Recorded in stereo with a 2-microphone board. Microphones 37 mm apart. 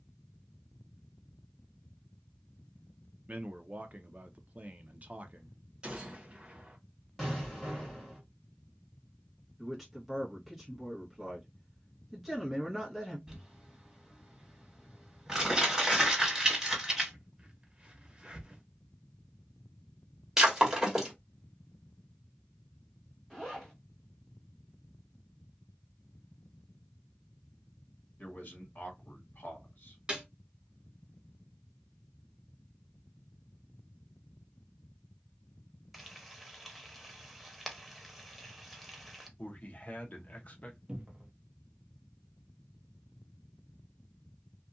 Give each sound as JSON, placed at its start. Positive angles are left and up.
{"t": 3.3, "sound": "a man speaking", "side_deg": -40, "distance_m": 0.5}
{"t": 5.8, "sound": "a gunshot", "side_deg": -20, "distance_m": 1.2}
{"t": 7.2, "sound": "an explosion", "side_deg": 10, "distance_m": 1.5}
{"t": 9.6, "sound": "a man speaking", "side_deg": 0, "distance_m": 1.2}
{"t": 13.3, "sound": "crumpling", "side_deg": -10, "distance_m": 1.9}
{"t": 17.1, "sound": "a crack", "side_deg": -25, "distance_m": 0.7}
{"t": 20.4, "sound": "breaking glass", "side_deg": -10, "distance_m": 1.6}
{"t": 23.3, "sound": "a zipper", "side_deg": 15, "distance_m": 1.4}
{"t": 28.2, "sound": "a man speaking", "side_deg": 50, "distance_m": 1.7}
{"t": 30.1, "sound": "a snare drum", "side_deg": -20, "distance_m": 1.4}
{"t": 35.9, "sound": "frying", "side_deg": -5, "distance_m": 0.6}
{"t": 39.4, "sound": "a man speaking", "side_deg": 45, "distance_m": 0.9}
{"t": 40.9, "sound": "a cupboard door", "side_deg": -30, "distance_m": 0.7}